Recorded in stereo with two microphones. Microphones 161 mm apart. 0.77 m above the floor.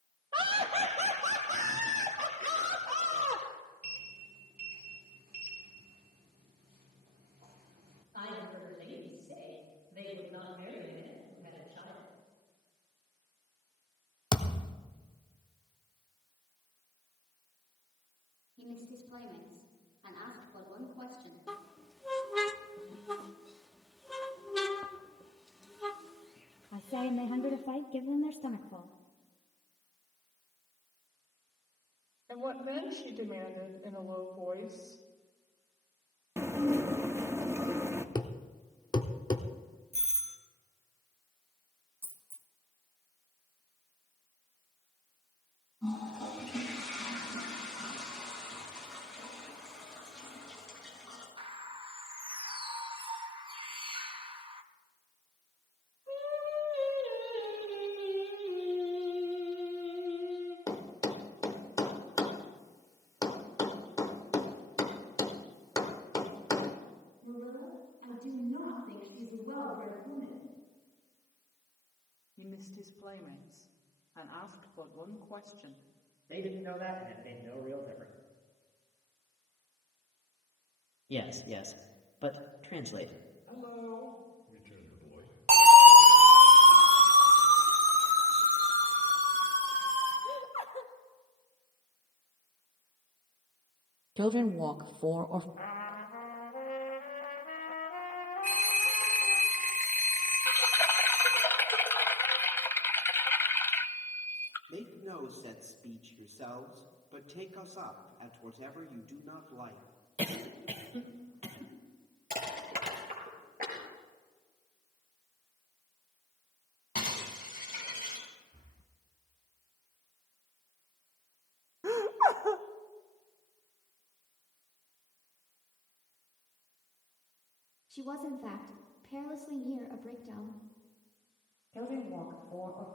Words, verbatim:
I have heard ladies say they would not marry a man who had a child. He missed his playmates and asked but one question. I say, in they hunger to fight, give them their stomach full. And what then? She demanded in a low voice. He missed his playmates and asked but one question. They didn't know that, and it made no real difference. Yes, yes, but translate. Hello, returned the boy. Children walk four or five. Make no set speech yourselves, but take us up at whatever you do not like. She was, in fact, perilously near a breakdown. Children walk four or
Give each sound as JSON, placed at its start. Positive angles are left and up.
{"t": 0.3, "sound": "laughter", "side_deg": -30, "distance_m": 0.7}
{"t": 3.8, "sound": "a sliding door", "side_deg": -70, "distance_m": 1.6}
{"t": 8.1, "sound": "a woman speaking", "side_deg": -70, "distance_m": 5.0}
{"t": 14.3, "sound": "a thud", "side_deg": 30, "distance_m": 0.8}
{"t": 18.6, "sound": "a woman speaking", "side_deg": -35, "distance_m": 7.5}
{"t": 21.5, "sound": "a squeak", "side_deg": 0, "distance_m": 0.6}
{"t": 26.7, "sound": "a woman speaking", "side_deg": 40, "distance_m": 0.7}
{"t": 32.3, "sound": "a woman speaking", "side_deg": -25, "distance_m": 2.5}
{"t": 36.4, "sound": "dishes clattering", "side_deg": -15, "distance_m": 0.7}
{"t": 38.1, "sound": "a thud", "side_deg": 25, "distance_m": 0.9}
{"t": 39.9, "sound": "a doorbell", "side_deg": -45, "distance_m": 1.5}
{"t": 42.0, "sound": "a dropped coin", "side_deg": -15, "distance_m": 1.6}
{"t": 45.8, "sound": "a toilet flushing", "side_deg": 5, "distance_m": 5.5}
{"t": 51.4, "sound": "a bird", "side_deg": -30, "distance_m": 0.9}
{"t": 56.1, "sound": "singing", "side_deg": 40, "distance_m": 4.0}
{"t": 60.7, "sound": "a thud", "side_deg": 20, "distance_m": 0.9}
{"t": 67.2, "sound": "a woman speaking", "side_deg": -65, "distance_m": 7.5}
{"t": 72.4, "sound": "a woman speaking", "side_deg": 20, "distance_m": 1.5}
{"t": 76.3, "sound": "a man speaking", "side_deg": -20, "distance_m": 8.5}
{"t": 81.1, "sound": "a man speaking", "side_deg": 40, "distance_m": 1.1}
{"t": 83.5, "sound": "a man speaking", "side_deg": 60, "distance_m": 3.0}
{"t": 85.5, "sound": "a siren", "side_deg": -50, "distance_m": 3.0}
{"t": 90.2, "sound": "laughter", "side_deg": 40, "distance_m": 1.2}
{"t": 94.2, "sound": "a woman speaking", "side_deg": -30, "distance_m": 0.6}
{"t": 95.6, "sound": "a trumpet", "side_deg": 55, "distance_m": 1.0}
{"t": 98.4, "sound": "a phone ringing", "side_deg": -50, "distance_m": 0.7}
{"t": 100.5, "sound": "typing on a keyboard", "side_deg": 15, "distance_m": 0.6}
{"t": 104.7, "sound": "a man speaking", "side_deg": -40, "distance_m": 1.8}
{"t": 110.2, "sound": "a cough", "side_deg": -45, "distance_m": 2.5}
{"t": 112.3, "sound": "crushing", "side_deg": -60, "distance_m": 5.0}
{"t": 117.0, "sound": "breaking glass", "side_deg": 55, "distance_m": 4.5}
{"t": 118.5, "sound": "breathing", "side_deg": -50, "distance_m": 1.6}
{"t": 121.8, "sound": "laughter", "side_deg": -20, "distance_m": 0.6}
{"t": 127.9, "sound": "a woman speaking", "side_deg": 0, "distance_m": 1.5}
{"t": 131.7, "sound": "a woman speaking", "side_deg": 20, "distance_m": 3.5}